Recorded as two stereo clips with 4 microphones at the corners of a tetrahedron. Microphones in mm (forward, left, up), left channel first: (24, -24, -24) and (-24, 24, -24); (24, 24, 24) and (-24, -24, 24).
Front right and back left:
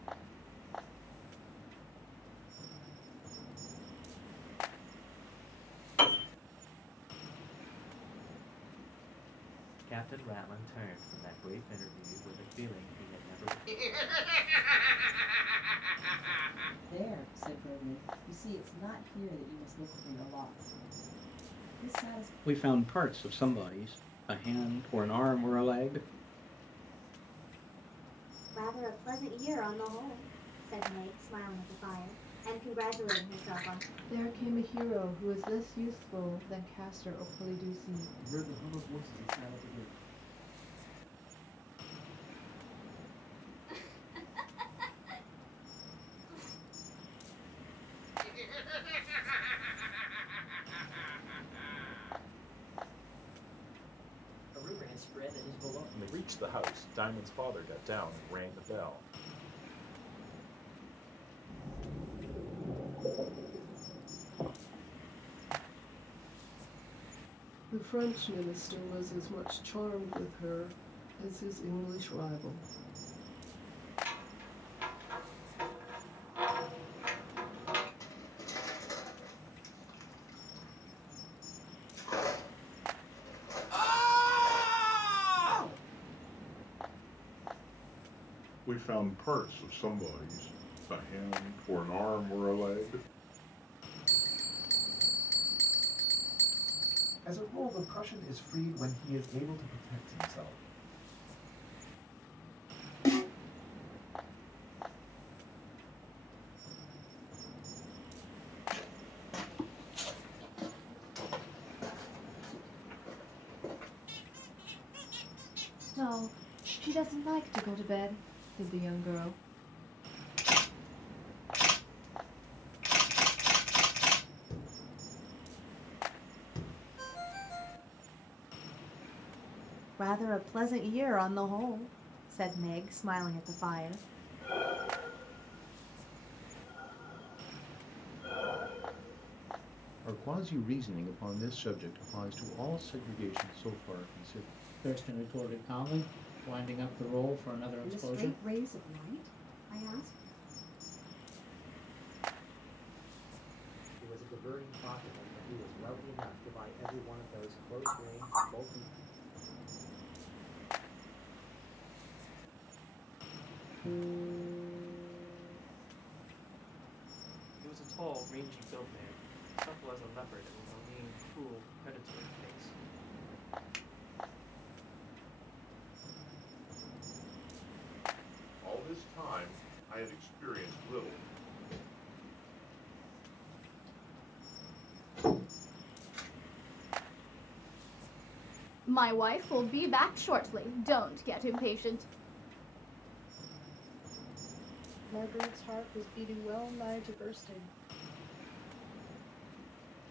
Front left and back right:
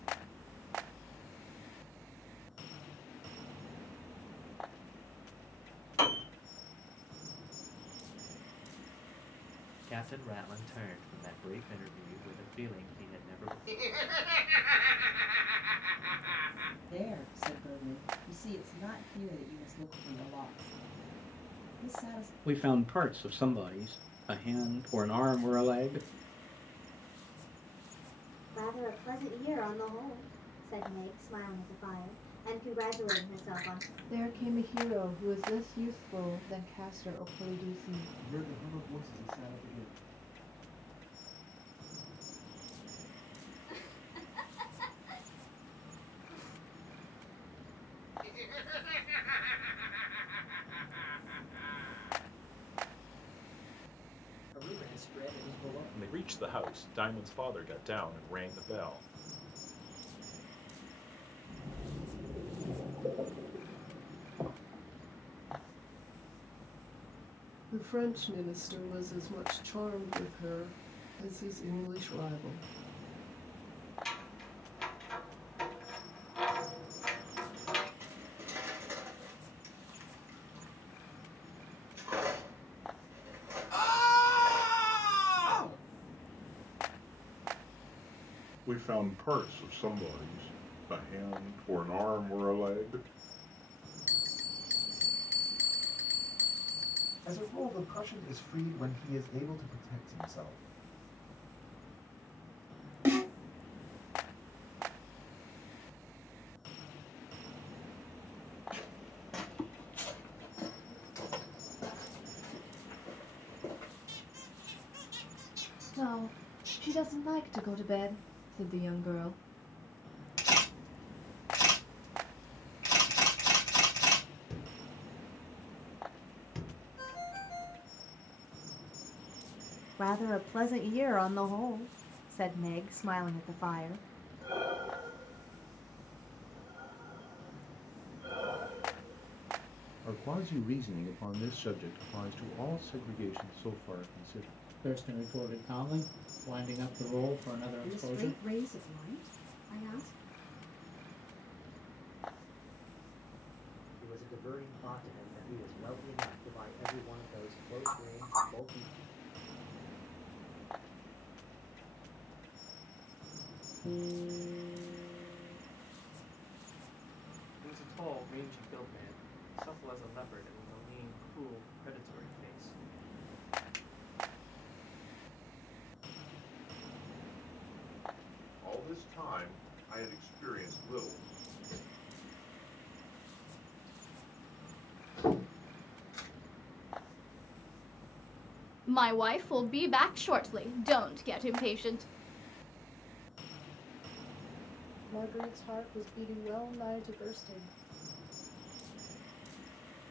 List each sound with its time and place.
6.0 s a piano: 20° left, 2.0 m
9.9 s a man speaking: 35° right, 0.8 m
13.7 s laughter: 155° right, 1.2 m
16.9 s a woman speaking: 30° right, 1.2 m
22.4 s a man speaking: 100° right, 0.6 m
28.6 s a woman speaking: 30° left, 3 m
32.8 s chewing: 110° right, 0.7 m
34.1 s a woman speaking: 150° right, 0.8 m
38.2 s a man speaking: 165° right, 1.5 m
43.7 s a giggle: 60° left, 1.5 m
48.2 s laughter: 30° left, 1.0 m
54.5 s a man speaking: 65° left, 2.5 m
56.0 s a man speaking: 150° left, 0.6 m
61.5 s a splash: 165° right, 0.8 m
67.7 s a woman speaking: 95° right, 1.6 m
74.0 s scissors: 115° left, 0.9 m
78.0 s cutlery clinking: 80° right, 0.5 m
83.7 s a scream: 25° left, 2 m
88.7 s a man speaking: 95° right, 1.0 m
94.1 s a bell: 85° right, 0.7 m
97.2 s a man speaking: 30° left, 2 m
103.0 s a snare drum: 85° right, 1.1 m
108.7 s footsteps: 140° right, 0.9 m; by 114.0 s 45° left, 3 m
114.1 s a squeak: 165° right, 0.8 m
116.0 s a woman speaking: 65° left, 0.7 m
120.4 s a camera shutter: 35° left, 2.0 m
124.5 s a thud: 40° right, 0.7 m
127.0 s a ringtone: 50° left, 2 m
130.0 s a woman speaking: 80° left, 0.6 m
134.4 s breathing: 120° right, 0.8 m
140.0 s a man speaking: 30° left, 0.6 m
144.8 s a man speaking: 135° right, 0.7 m
147.8 s a woman speaking: 80° left, 1.5 m
154.0 s a man speaking: 35° left, 1.4 m
157.8 s knocking: 20° left, 0.7 m
163.8 s a guitar: 60° left, 1.9 m
167.6 s a man speaking: 50° left, 1.0 m
173.7 s a finger snap: 145° right, 0.7 m
178.6 s a man speaking: 40° left, 2.5 m
181.7 s a whoosh: 40° left, 2.5 m
186.1 s a camera shutter: 65° left, 1.6 m
188.9 s a woman speaking: 30° right, 0.5 m
195.1 s a woman speaking: 50° left, 2.5 m